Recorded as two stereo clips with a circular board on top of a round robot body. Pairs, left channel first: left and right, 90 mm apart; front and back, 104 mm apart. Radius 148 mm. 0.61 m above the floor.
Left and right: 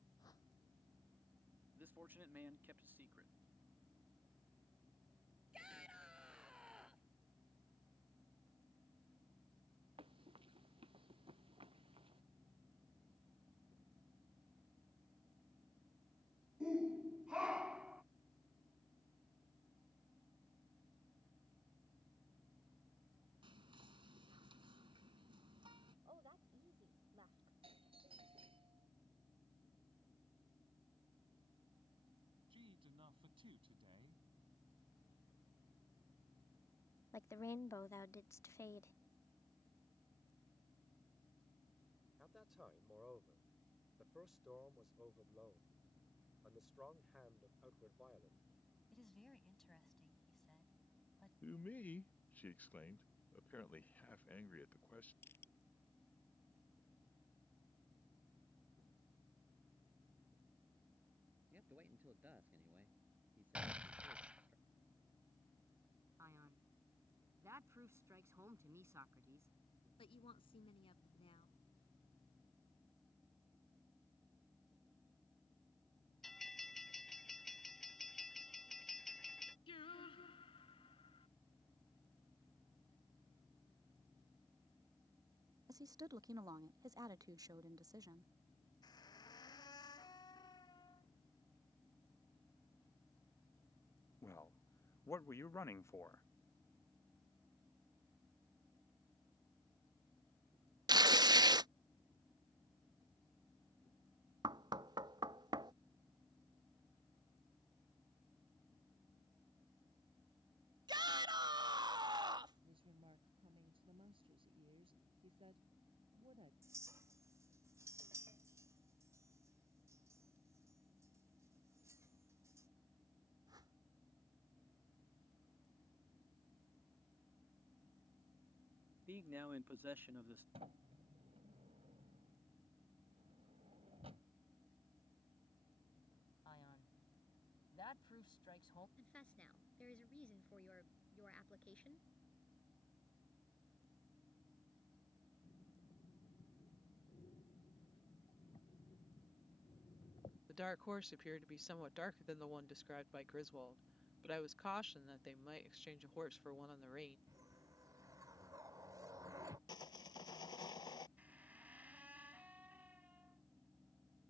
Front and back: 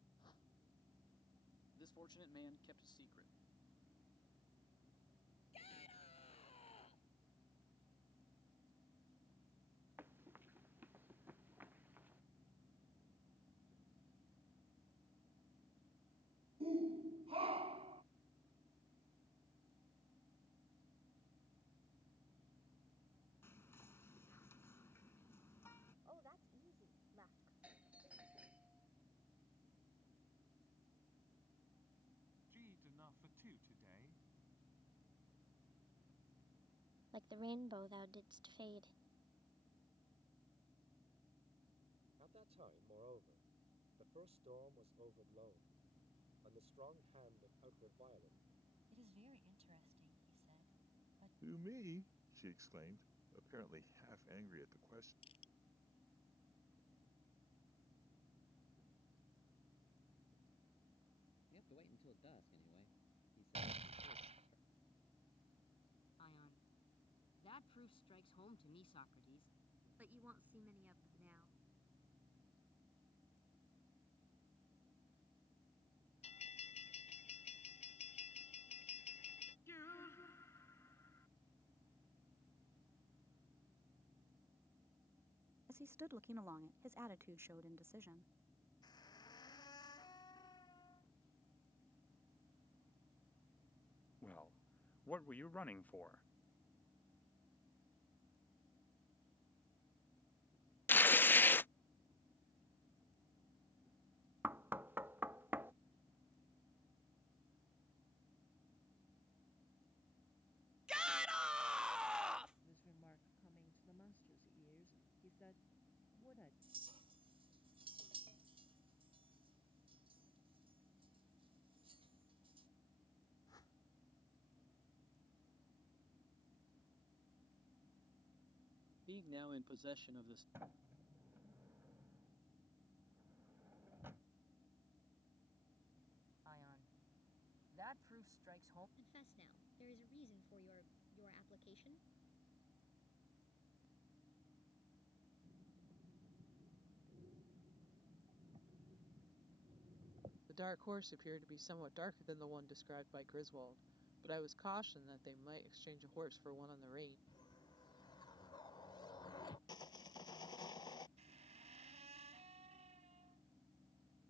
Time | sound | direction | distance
0.2 | a whoosh | 45° left | ?
1.8 | a man speaking | 25° right | ?
5.5 | a shout | 10° right | ?
10.0 | running footsteps | 110° right | ?
16.6 | a shout | 170° right | ?
23.4 | whispering | 65° right | ?
26.1 | a woman speaking | 125° right | ?
27.6 | a doorbell | 100° right | ?
32.5 | a man speaking | 110° right | ?
37.1 | a woman speaking | 145° left | ?
42.2 | a man speaking | 175° right | ?
48.9 | a woman speaking | 175° left | ?
51.4 | a man speaking | 150° left | ?
55.2 | crushing | 25° left | ?
61.5 | a man speaking | 20° right | ?
63.5 | an explosion | 170° right | ?
66.2 | a man speaking | 30° right | ?
70.0 | a woman speaking | 105° left | ?
76.2 | a bell | straight ahead | ?
79.7 | singing | 65° left | ?
85.7 | a woman speaking | 120° right | ?
88.8 | a squeak | 50° left | ?
94.2 | a man speaking | 65° left | ?
100.9 | tearing paper | 65° right | ?
104.4 | knocking | 115° right | ?
110.9 | a shout | 100° right | ?
112.6 | a woman speaking | 75° right | ?
116.6 | a clink | 150° right | ?
123.5 | a whoosh | 50° right | ?
129.1 | a man speaking | 155° right | ?
130.5 | a sliding door | 110° right | ?
136.4 | a man speaking | 125° left | ?
139.0 | a woman speaking | 10° left | ?
145.4 | breathing | 135° left | ?
150.5 | a woman speaking | 175° right | ?
157.3 | a whoosh | 40° right | ?
159.7 | sawing | 50° left | ?
161.2 | a squeak | 165° right | ?